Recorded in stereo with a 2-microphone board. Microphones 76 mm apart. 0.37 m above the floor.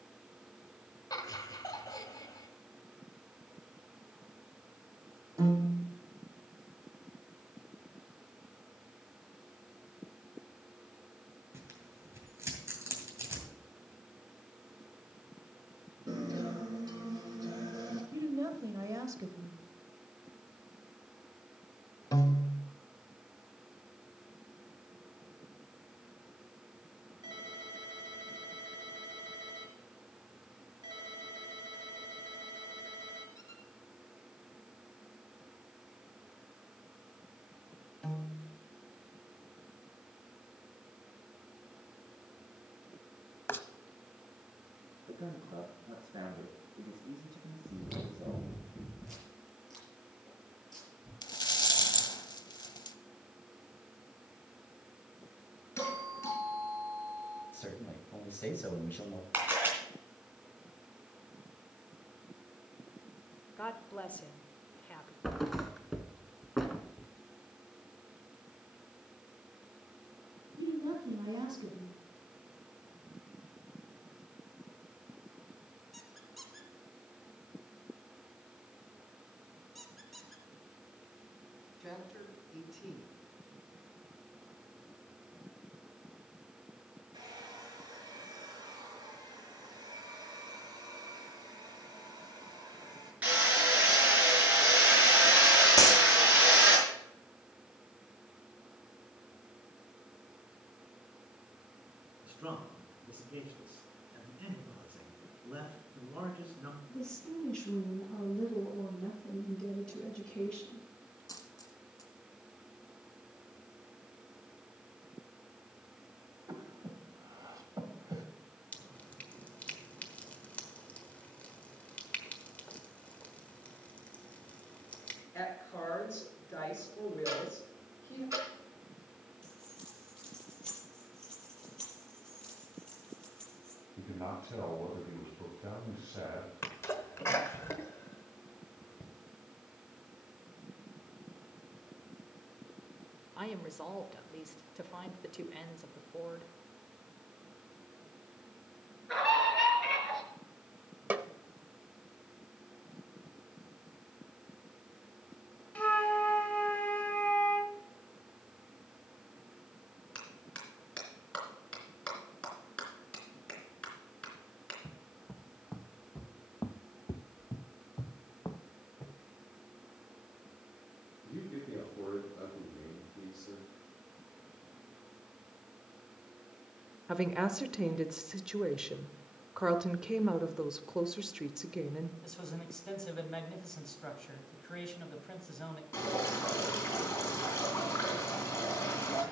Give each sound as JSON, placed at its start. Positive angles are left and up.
{"t": 1.1, "sound": "laughter", "side_deg": 60, "distance_m": 1.8}
{"t": 5.4, "sound": "a piano", "side_deg": -45, "distance_m": 5.0}
{"t": 11.5, "sound": "tearing paper", "side_deg": -35, "distance_m": 2.5}
{"t": 16.1, "sound": "a guitar", "side_deg": -60, "distance_m": 4.5}
{"t": 18.1, "sound": "a woman speaking", "side_deg": -50, "distance_m": 1.4}
{"t": 22.1, "sound": "a piano", "side_deg": 50, "distance_m": 0.7}
{"t": 27.2, "sound": "a ringtone", "side_deg": -75, "distance_m": 2.5}
{"t": 33.4, "sound": "a squeak", "side_deg": 40, "distance_m": 3.0}
{"t": 38.0, "sound": "a piano", "side_deg": 10, "distance_m": 0.9}
{"t": 43.5, "sound": "a rattle", "side_deg": 30, "distance_m": 0.7}
{"t": 45.1, "sound": "a man speaking", "side_deg": -80, "distance_m": 5.0}
{"t": 47.7, "sound": "chewing", "side_deg": 5, "distance_m": 6.5}
{"t": 51.2, "sound": "a rattle", "side_deg": 65, "distance_m": 0.7}
{"t": 55.8, "sound": "a doorbell", "side_deg": 35, "distance_m": 5.5}
{"t": 57.5, "sound": "a man speaking", "side_deg": 25, "distance_m": 2.5}
{"t": 59.3, "sound": "a camera shutter", "side_deg": -30, "distance_m": 3.5}
{"t": 63.6, "sound": "a woman speaking", "side_deg": 20, "distance_m": 0.9}
{"t": 65.2, "sound": "a thud", "side_deg": 0, "distance_m": 1.3}
{"t": 70.6, "sound": "a woman speaking", "side_deg": -70, "distance_m": 4.0}
{"t": 75.9, "sound": "a squeak", "side_deg": 0, "distance_m": 1.7}
{"t": 81.8, "sound": "a man speaking", "side_deg": 0, "distance_m": 3.5}
{"t": 87.1, "sound": "a hair dryer", "side_deg": -65, "distance_m": 5.0}
{"t": 93.2, "sound": "hammering", "side_deg": -20, "distance_m": 5.5}
{"t": 95.8, "sound": "a dropped coin", "side_deg": 50, "distance_m": 2.0}
{"t": 102.2, "sound": "a man speaking", "side_deg": -20, "distance_m": 5.0}
{"t": 106.9, "sound": "a woman speaking", "side_deg": 10, "distance_m": 7.0}
{"t": 111.3, "sound": "a dropped coin", "side_deg": 50, "distance_m": 1.9}
{"t": 116.5, "sound": "breathing", "side_deg": -55, "distance_m": 1.6}
{"t": 118.7, "sound": "dripping", "side_deg": 20, "distance_m": 1.4}
{"t": 125.3, "sound": "a woman speaking", "side_deg": 25, "distance_m": 5.5}
{"t": 127.2, "sound": "ticking", "side_deg": -45, "distance_m": 3.0}
{"t": 129.4, "sound": "keys jangling", "side_deg": 10, "distance_m": 6.5}
{"t": 134.0, "sound": "a man speaking", "side_deg": -40, "distance_m": 2.5}
{"t": 136.6, "sound": "a sneeze", "side_deg": 35, "distance_m": 1.2}
{"t": 143.3, "sound": "a woman speaking", "side_deg": -5, "distance_m": 0.9}
{"t": 149.1, "sound": "a scream", "side_deg": 0, "distance_m": 5.0}
{"t": 151.1, "sound": "a snare drum", "side_deg": -20, "distance_m": 0.7}
{"t": 155.8, "sound": "a flute", "side_deg": 20, "distance_m": 0.8}
{"t": 160.2, "sound": "a clap", "side_deg": 15, "distance_m": 3.5}
{"t": 164.8, "sound": "footsteps", "side_deg": 0, "distance_m": 1.8}
{"t": 171.2, "sound": "a man speaking", "side_deg": -5, "distance_m": 5.5}
{"t": 177.1, "sound": "a woman speaking", "side_deg": -10, "distance_m": 0.8}
{"t": 182.2, "sound": "a man speaking", "side_deg": 5, "distance_m": 2.5}
{"t": 185.9, "sound": "dripping", "side_deg": 30, "distance_m": 3.5}